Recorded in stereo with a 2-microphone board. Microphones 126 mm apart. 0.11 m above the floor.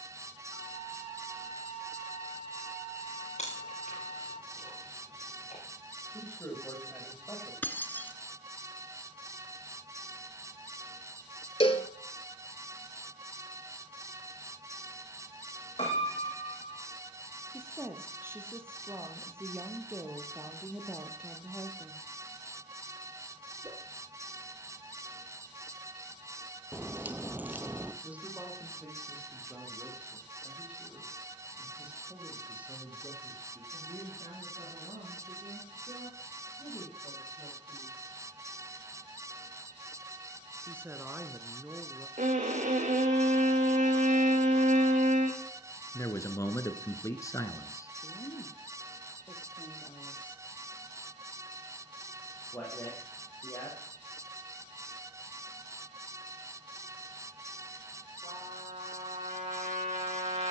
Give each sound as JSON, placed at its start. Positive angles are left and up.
{"t": 0.5, "sound": "a flute", "side_deg": -50, "distance_m": 10.0}
{"t": 3.4, "sound": "chewing", "side_deg": 60, "distance_m": 4.5}
{"t": 6.1, "sound": "a man speaking", "side_deg": 15, "distance_m": 9.5}
{"t": 7.6, "sound": "keys jangling", "side_deg": 15, "distance_m": 1.0}
{"t": 11.6, "sound": "a cowbell", "side_deg": 50, "distance_m": 1.1}
{"t": 15.8, "sound": "a piano", "side_deg": 50, "distance_m": 7.0}
{"t": 17.5, "sound": "a woman speaking", "side_deg": -20, "distance_m": 2.5}
{"t": 23.6, "sound": "a whoosh", "side_deg": -30, "distance_m": 1.8}
{"t": 26.7, "sound": "a crack", "side_deg": -15, "distance_m": 1.0}
{"t": 28.0, "sound": "a man speaking", "side_deg": -10, "distance_m": 5.0}
{"t": 33.7, "sound": "a woman speaking", "side_deg": -50, "distance_m": 8.0}
{"t": 40.7, "sound": "a man speaking", "side_deg": -15, "distance_m": 1.1}
{"t": 42.2, "sound": "a violin", "side_deg": -75, "distance_m": 2.5}
{"t": 45.9, "sound": "a man speaking", "side_deg": 25, "distance_m": 1.2}
{"t": 48.0, "sound": "a woman speaking", "side_deg": 40, "distance_m": 2.5}
{"t": 52.5, "sound": "a man speaking", "side_deg": 20, "distance_m": 6.0}
{"t": 58.2, "sound": "a trumpet", "side_deg": -60, "distance_m": 8.0}